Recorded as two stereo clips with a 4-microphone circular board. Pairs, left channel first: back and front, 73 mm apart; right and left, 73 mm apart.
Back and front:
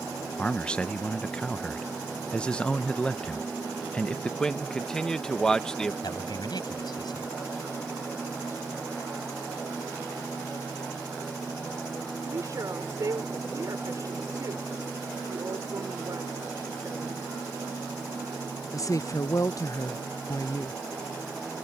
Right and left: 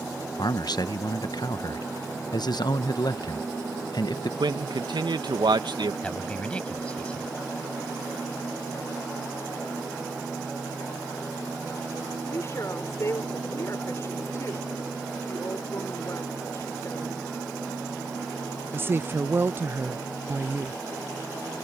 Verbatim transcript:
Farmer said he wanted a cowherd, as his own had left him, and if the Quentin continued to watch the... That would be ridiculous. These are on sale for the Christians, too. The old woman's wife. I say farewell to her by you.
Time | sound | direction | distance
0.4 | a man speaking | 105° right | ?
4.4 | a man speaking | 100° left | ?
6.0 | a man speaking | 165° right | ?
12.2 | a woman speaking | 40° right | ?
18.7 | a woman speaking | 145° left | ?